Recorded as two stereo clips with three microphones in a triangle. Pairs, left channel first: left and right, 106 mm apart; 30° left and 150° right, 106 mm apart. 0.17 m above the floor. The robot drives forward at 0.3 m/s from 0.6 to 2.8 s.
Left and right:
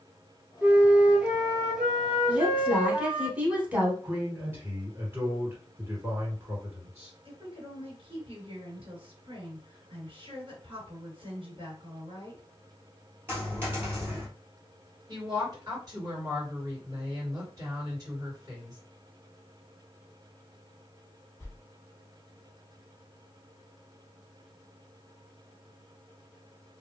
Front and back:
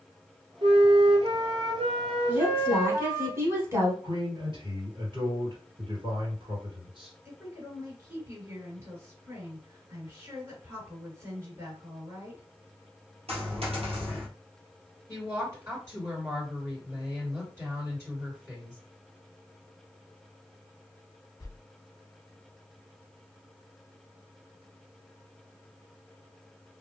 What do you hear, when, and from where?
0.6 s a flute: 165° right, 0.5 m; by 3.3 s 175° right, 1.2 m
2.3 s a woman speaking: 140° right, 1.0 m; by 3.9 s 150° right, 1.1 m
4.0 s a man speaking: 150° right, 1.8 m
7.2 s a woman speaking: 85° right, 2 m
13.3 s a dropped coin: 160° right, 1.4 m
15.1 s a woman speaking: 110° right, 2.0 m
21.4 s a whoosh: 45° left, 0.5 m